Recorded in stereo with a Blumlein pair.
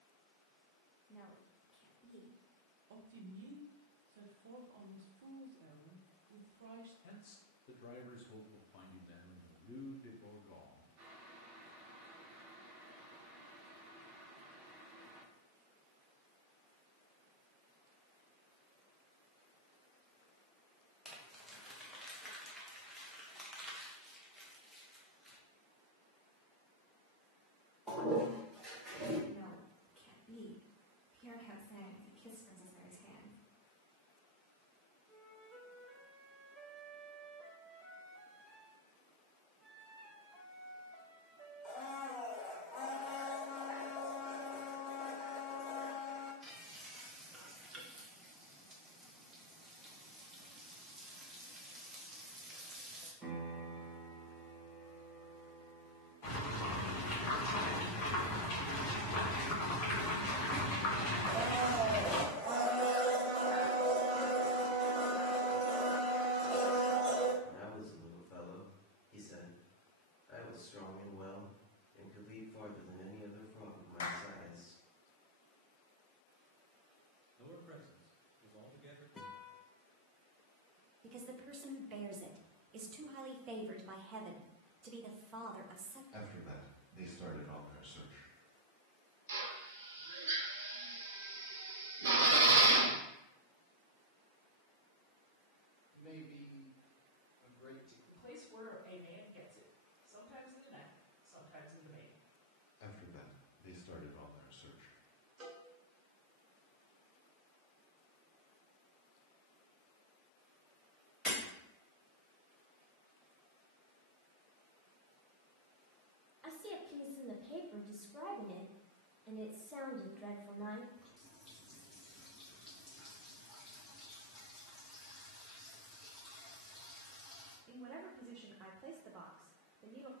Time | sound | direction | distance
1.1 | a woman speaking | 15° left | 0.8 m
2.9 | a woman speaking | 55° right | 0.7 m
7.0 | a man speaking | 50° left | 0.9 m
11.0 | boiling | 45° right | 0.9 m
21.1 | crumpling | straight ahead | 0.8 m
27.9 | a toilet flushing | 10° right | 1.0 m
29.3 | a woman speaking | 10° right | 1.4 m
35.1 | a flute | 20° right | 0.7 m
41.6 | a blender | 15° left | 1.7 m
46.4 | frying | 15° right | 0.8 m
53.2 | a piano | 15° right | 1.2 m
56.2 | boiling | 35° left | 1.8 m
61.2 | a blender | 15° right | 1.3 m
67.4 | a man speaking | 25° left | 1.7 m
74.0 | a clap | 60° left | 0.5 m
77.4 | a man speaking | 5° left | 1.1 m
79.2 | a guitar | 20° left | 0.5 m
81.0 | a woman speaking | 35° right | 0.7 m
86.1 | a man speaking | 10° left | 1.8 m
89.3 | a drill | 65° right | 0.6 m
95.9 | a man speaking | 10° left | 1.7 m
98.1 | a woman speaking | 15° right | 2.0 m
102.8 | a man speaking | 50° left | 0.8 m
105.4 | a cowbell | 30° right | 1.1 m
111.2 | breaking glass | straight ahead | 2.0 m
116.4 | a woman speaking | 5° right | 1.1 m
120.9 | a running tap | 5° left | 1.4 m
127.7 | a woman speaking | 35° right | 0.6 m